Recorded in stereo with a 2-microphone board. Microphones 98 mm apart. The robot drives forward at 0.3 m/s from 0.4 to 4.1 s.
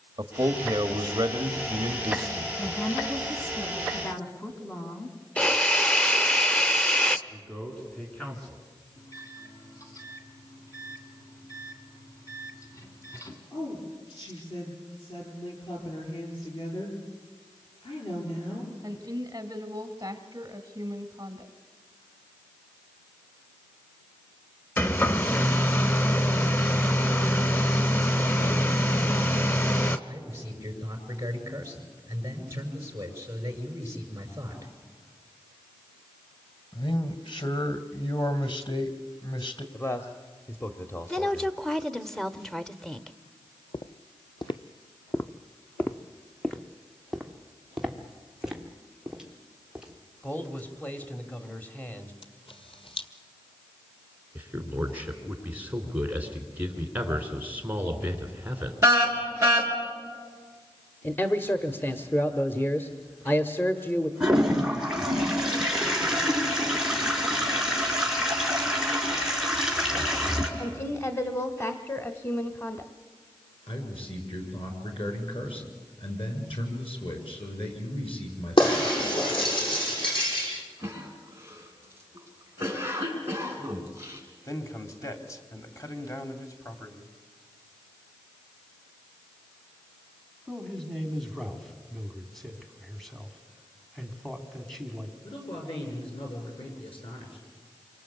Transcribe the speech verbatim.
A folk tale was rather mere history. Legenda was the story about a foot long would go to take counsel. Oh, she said, suddenly clapping her hands together. I know now. An inevitable factor of human conduct. I received your thought regarding Carson, and then turned the switch so that you received my thought. I'm sure you are mistake, mistake. At last, he spoke to the tall soldier. Then Ojo quieted himself and tried to think. Gold was placed in the governor's hand. If your lordship would be so good as to give me ever so small a bit of heaven. In every circumstance throughout those years, I have served you with... An inevitable factor of human conduct. I received your thought regarding Carson, and then turned the switch so that you received my thought. Then comes debt and the cutting down of his property. Oh, his name is Ralph, Mildred said to herself, and thought that she liked. Little Boivin and his mother were greatly astonished.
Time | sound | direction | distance
0.2 | a man speaking | 50° right (ahead or behind) | 1.5 m
2.6 | a woman speaking | 30° left (ahead or behind) | 3.5 m
5.4 | a hiss | 15° left (ahead or behind) | 0.7 m
7.3 | a man speaking | 10° left (ahead or behind) | 5 m
9.0 | a microwave | 40° left (ahead or behind) | 3 m
13.5 | a woman speaking | 60° left (ahead or behind) | 8 m
18.8 | a woman speaking | 40° right (ahead or behind) | 2 m
24.8 | a hair dryer | 25° left (ahead or behind) | 0.8 m
30.1 | a man speaking | 30° right (ahead or behind) | 6 m
36.7 | a man speaking | 60° left (ahead or behind) | 2 m
39.7 | a man speaking | 30° left (ahead or behind) | 1.3 m
41.1 | a woman speaking | 5° left (ahead or behind) | 0.9 m
43.7 | footsteps | 65° left (ahead or behind) | 0.8 m
50.2 | a man speaking | 20° left (ahead or behind) | 2 m
52.2 | a camera shutter | 85° left | 1.7 m
54.4 | a man speaking | 20° right (ahead or behind) | 3.5 m
58.8 | a car horn | 30° right (ahead or behind) | 3 m
61.0 | a man speaking | 25° left (ahead or behind) | 1.1 m
64.2 | a toilet flushing | 5° right (ahead or behind) | 4.5 m
70.6 | a woman speaking | 30° left (ahead or behind) | 1.0 m
73.7 | a man speaking | 75° left (ahead or behind) | 5.5 m
78.6 | breaking glass | 65° left (ahead or behind) | 8.5 m
80.8 | a cough | 30° right (ahead or behind) | 4 m
84.5 | a man speaking | 40° left (ahead or behind) | 2.5 m
90.5 | a man speaking | 5° left (ahead or behind) | 3 m
95.2 | a man speaking | 75° left (ahead or behind) | 6.5 m